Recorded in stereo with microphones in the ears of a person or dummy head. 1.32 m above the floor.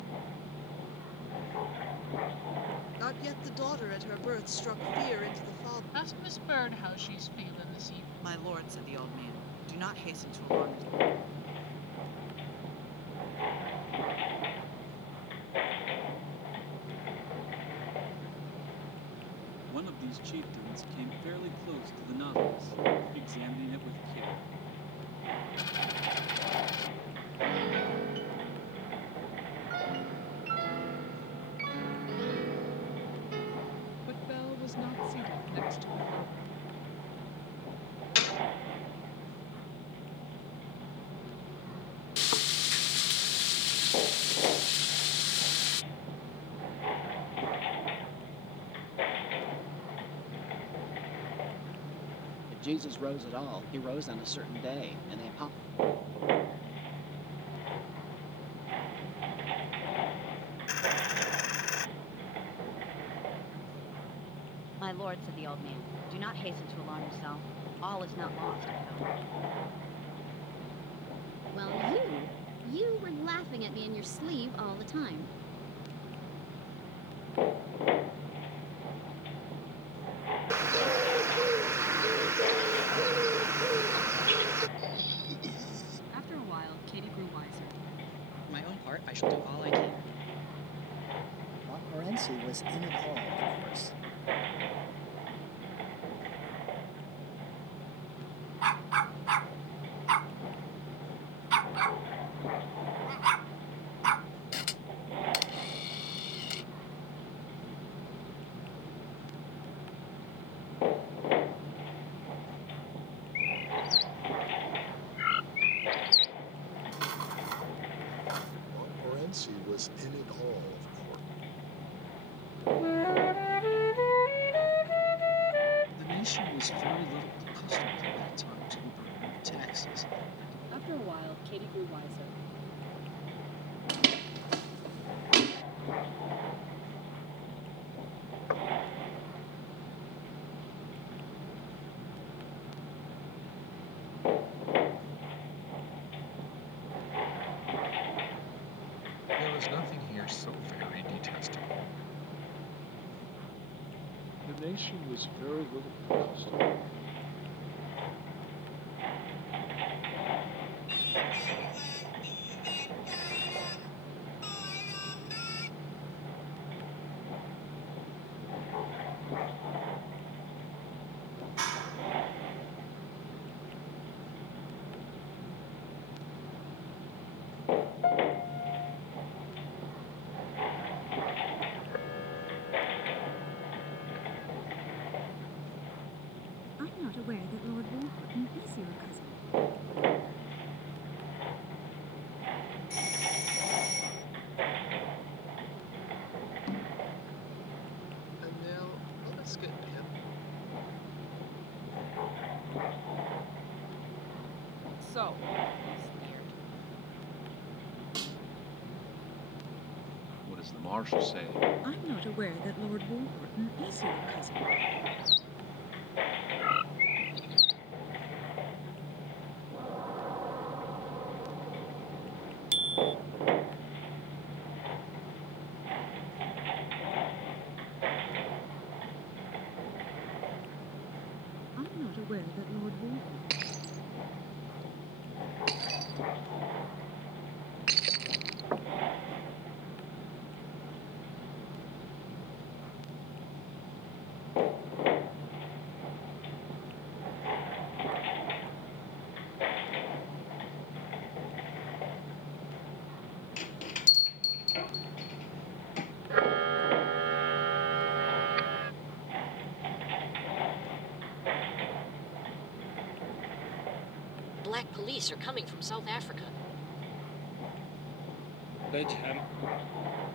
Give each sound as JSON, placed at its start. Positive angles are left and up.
{"t": 3.0, "sound": "a woman speaking", "side_deg": 50}
{"t": 5.9, "sound": "a woman speaking", "side_deg": 85}
{"t": 8.2, "sound": "a woman speaking", "side_deg": -80}
{"t": 19.7, "sound": "a man speaking", "side_deg": -80}
{"t": 25.6, "sound": "a dropped coin", "side_deg": 20}
{"t": 27.4, "sound": "a piano", "side_deg": -50}
{"t": 34.1, "sound": "a woman speaking", "side_deg": 70}
{"t": 38.1, "sound": "a gunshot", "side_deg": 85}
{"t": 42.2, "sound": "frying", "side_deg": 60}
{"t": 52.5, "sound": "a woman speaking", "side_deg": -5}
{"t": 60.7, "sound": "a dropped coin", "side_deg": 60}
{"t": 64.8, "sound": "a woman speaking", "side_deg": 5}
{"t": 71.5, "sound": "a woman speaking", "side_deg": -55}
{"t": 80.5, "sound": "a bird", "side_deg": -15}
{"t": 84.8, "sound": "laughter", "side_deg": -15}
{"t": 86.1, "sound": "a woman speaking", "side_deg": -55}
{"t": 88.5, "sound": "a man speaking", "side_deg": 45}
{"t": 91.7, "sound": "a man speaking", "side_deg": -15}
{"t": 98.6, "sound": "a dog barking", "side_deg": -70}
{"t": 104.5, "sound": "a camera shutter", "side_deg": 50}
{"t": 113.3, "sound": "a bird", "side_deg": 70}
{"t": 116.9, "sound": "a rattle", "side_deg": -75}
{"t": 118.7, "sound": "a man speaking", "side_deg": -85}
{"t": 122.8, "sound": "a flute", "side_deg": 15}
{"t": 126.0, "sound": "a man speaking", "side_deg": 70}
{"t": 130.7, "sound": "a woman speaking", "side_deg": -30}
{"t": 133.9, "sound": "a door slam", "side_deg": -50}
{"t": 138.5, "sound": "knocking", "side_deg": 75}
{"t": 149.4, "sound": "a man speaking", "side_deg": 50}
{"t": 154.5, "sound": "a man speaking", "side_deg": -10}
{"t": 160.9, "sound": "singing", "side_deg": 15}
{"t": 171.4, "sound": "a clap", "side_deg": -70}
{"t": 178.0, "sound": "a piano", "side_deg": 45}
{"t": 181.9, "sound": "a camera shutter", "side_deg": 60}
{"t": 186.8, "sound": "a woman speaking", "side_deg": -10}
{"t": 192.9, "sound": "a doorbell", "side_deg": 45}
{"t": 196.7, "sound": "knocking", "side_deg": 45}
{"t": 198.4, "sound": "a woman speaking", "side_deg": 80}
{"t": 205.0, "sound": "a woman speaking", "side_deg": -35}
{"t": 208.2, "sound": "a snare drum", "side_deg": -20}
{"t": 210.5, "sound": "a man speaking", "side_deg": 0}
{"t": 211.8, "sound": "a woman speaking", "side_deg": 10}
{"t": 214.7, "sound": "a bird", "side_deg": 75}
{"t": 219.7, "sound": "an explosion", "side_deg": -20}
{"t": 222.7, "sound": "a bicycle bell", "side_deg": -5}
{"t": 231.8, "sound": "a woman speaking", "side_deg": -20}
{"t": 233.5, "sound": "breaking glass", "side_deg": -55}
{"t": 238.7, "sound": "knocking", "side_deg": -15}
{"t": 253.6, "sound": "a bell", "side_deg": 35}
{"t": 256.3, "sound": "a camera shutter", "side_deg": -60}
{"t": 264.6, "sound": "a man speaking", "side_deg": 0}
{"t": 268.9, "sound": "hammering", "side_deg": 40}